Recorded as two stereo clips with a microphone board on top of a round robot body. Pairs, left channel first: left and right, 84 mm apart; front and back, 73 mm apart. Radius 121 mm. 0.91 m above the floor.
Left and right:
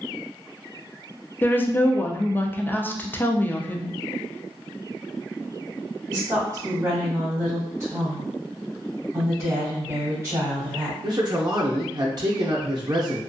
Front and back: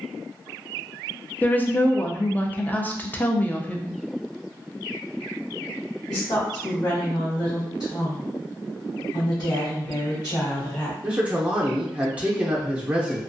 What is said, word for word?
There is no one whom I can ask to tell me of him." His thoughts were running on little Tom, on the dead and buried child of Hat. Mister Trelawney had taken up his residence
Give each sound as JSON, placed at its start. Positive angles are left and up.
{"t": 1.4, "sound": "a woman speaking", "azimuth_deg": 45, "distance_m": 0.5}
{"t": 6.1, "sound": "a woman speaking", "azimuth_deg": -35, "distance_m": 1.1}
{"t": 11.0, "sound": "a man speaking", "azimuth_deg": -110, "distance_m": 0.6}